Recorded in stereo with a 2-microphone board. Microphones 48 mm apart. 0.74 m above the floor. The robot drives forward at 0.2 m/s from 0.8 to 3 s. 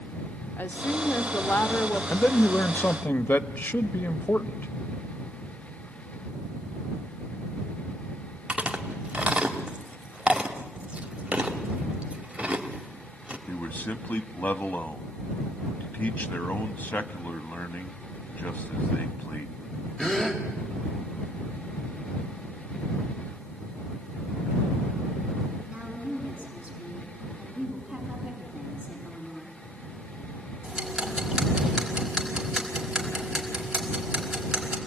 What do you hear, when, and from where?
0.6 s a woman speaking: 40° left (ahead or behind), 1.3 m; by 2.0 s 45° left (ahead or behind), 1.2 m
2.1 s a man speaking: 45° left (ahead or behind), 0.8 m
8.5 s chewing: 20° right (ahead or behind), 2 m
13.5 s a man speaking: 40° left (ahead or behind), 1.0 m
20.0 s a gasp: 25° left (ahead or behind), 3.5 m
25.7 s a woman speaking: 5° right (ahead or behind), 5.5 m
30.6 s ticking: 5° right (ahead or behind), 5 m